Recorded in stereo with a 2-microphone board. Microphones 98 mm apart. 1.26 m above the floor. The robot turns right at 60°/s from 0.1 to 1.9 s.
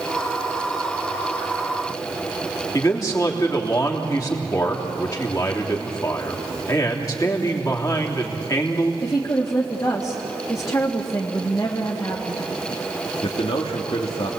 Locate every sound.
2.7 s a man speaking: 35° left (ahead or behind), 3 m
9.0 s a woman speaking: 35° left (ahead or behind), 2 m
13.2 s a man speaking: 75° left (ahead or behind), 1.9 m